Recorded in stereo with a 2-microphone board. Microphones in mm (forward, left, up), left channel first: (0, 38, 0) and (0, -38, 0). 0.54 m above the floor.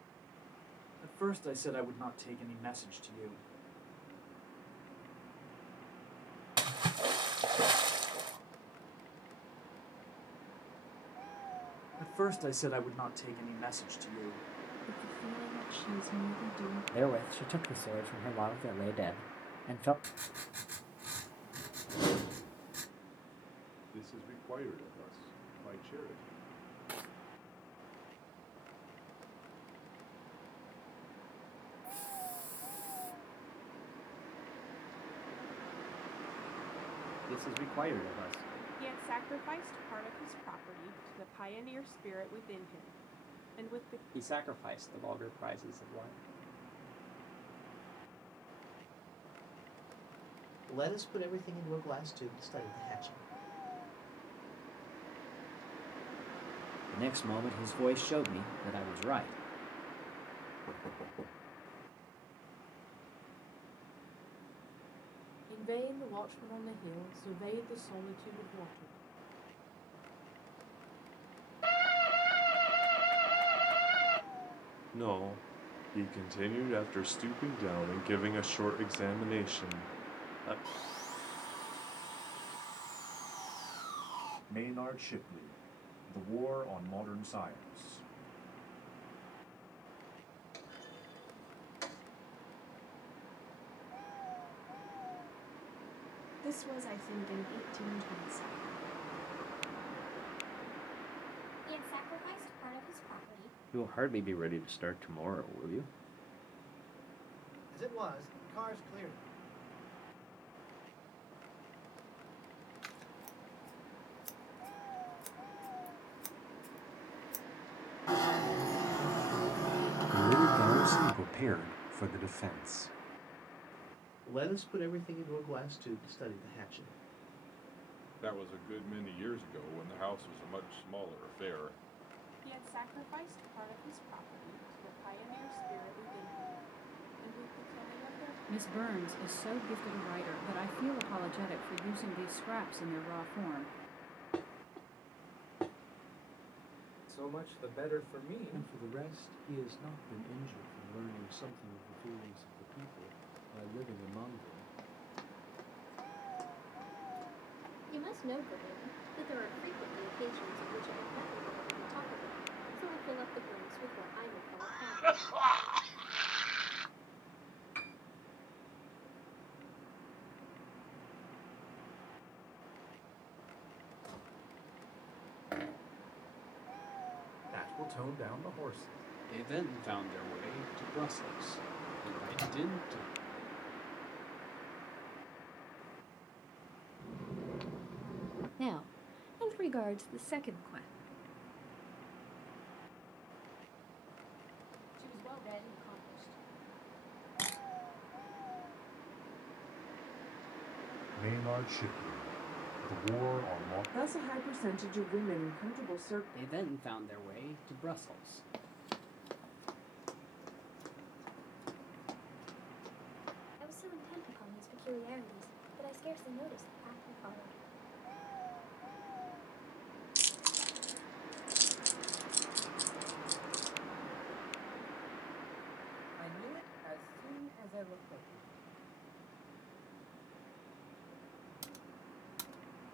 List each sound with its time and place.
1.0 s a man speaking: 25° right (ahead or behind), 1.5 m
6.6 s a splash: 75° right (ahead or behind), 0.9 m
12.0 s a man speaking: 40° left (ahead or behind), 0.9 m
14.9 s a woman speaking: 20° right (ahead or behind), 0.8 m
16.9 s a man speaking: 25° left (ahead or behind), 0.6 m
20.0 s writing: 20° right (ahead or behind), 1.5 m
21.9 s a whoosh: 70° left (ahead or behind), 1.2 m
23.9 s a man speaking: centre (ahead or behind), 0.8 m
26.9 s crushing: 20° right (ahead or behind), 0.6 m
31.8 s a hiss: 25° left (ahead or behind), 2.5 m
37.3 s a man speaking: 20° right (ahead or behind), 0.9 m
38.8 s a woman speaking: 15° left (ahead or behind), 0.7 m
44.1 s a man speaking: 40° right (ahead or behind), 0.8 m
50.7 s a man speaking: 55° left (ahead or behind), 1.8 m
56.9 s a man speaking: 25° right (ahead or behind), 0.7 m
60.7 s knocking: 65° left (ahead or behind), 1.2 m
65.5 s a woman speaking: 55° left (ahead or behind), 1.2 m
71.6 s a scream: 55° left (ahead or behind), 2 m
74.9 s a man speaking: 10° right (ahead or behind), 0.8 m
80.6 s sawing: 55° left (ahead or behind), 2 m
84.5 s a man speaking: 35° left (ahead or behind), 2.5 m
90.5 s a clunk: 40° left (ahead or behind), 3 m
96.4 s a woman speaking: 35° right (ahead or behind), 1.4 m
101.7 s a woman speaking: 65° left (ahead or behind), 3 m
103.7 s a man speaking: 20° left (ahead or behind), 0.6 m
107.7 s a man speaking: centre (ahead or behind), 2 m
112.8 s scissors: centre (ahead or behind), 0.8 m
118.1 s a zipper: 45° left (ahead or behind), 3 m
120.1 s a man speaking: 30° right (ahead or behind), 0.9 m
124.3 s a man speaking: 25° left (ahead or behind), 1.3 m
128.2 s a man speaking: 15° left (ahead or behind), 1.1 m
132.4 s a woman speaking: 55° right (ahead or behind), 1.1 m
138.5 s a woman speaking: 20° right (ahead or behind), 0.7 m
144.3 s dishes clattering: 15° left (ahead or behind), 0.7 m
147.1 s a man speaking: 35° left (ahead or behind), 1.6 m
148.5 s a man speaking: 15° right (ahead or behind), 1.0 m
154.8 s running footsteps: 10° right (ahead or behind), 1.2 m; by 157.8 s 50° left (ahead or behind), 2.5 m
157.9 s a woman speaking: 45° right (ahead or behind), 1.0 m
164.6 s a cough: 10° right (ahead or behind), 0.6 m
167.8 s a piano: 25° left (ahead or behind), 1.3 m
174.0 s a gunshot: 65° left (ahead or behind), 2 m
175.5 s a dropped coin: 15° right (ahead or behind), 1.5 m
177.5 s a man speaking: 30° right (ahead or behind), 1.2 m
179.3 s a man speaking: 10° right (ahead or behind), 1.1 m
182.1 s a microwave: 60° left (ahead or behind), 1.9 m
187.0 s snoring: 15° left (ahead or behind), 0.7 m
188.6 s a woman speaking: 5° right (ahead or behind), 0.7 m
195.0 s a woman speaking: 40° left (ahead or behind), 1.9 m
197.4 s a camera shutter: 30° left (ahead or behind), 0.7 m
201.2 s a man speaking: 50° right (ahead or behind), 1.1 m
203.9 s a woman speaking: 25° right (ahead or behind), 1.1 m
206.3 s a man speaking: 20° left (ahead or behind), 0.7 m
208.5 s running footsteps: 15° right (ahead or behind), 0.6 m; by 213.4 s 65° left (ahead or behind), 2.5 m
213.6 s a woman speaking: 30° right (ahead or behind), 1.7 m
220.2 s chewing: 30° right (ahead or behind), 0.5 m
226.2 s a man speaking: 45° right (ahead or behind), 1.1 m
231.6 s typing on a keyboard: 40° right (ahead or behind), 0.6 m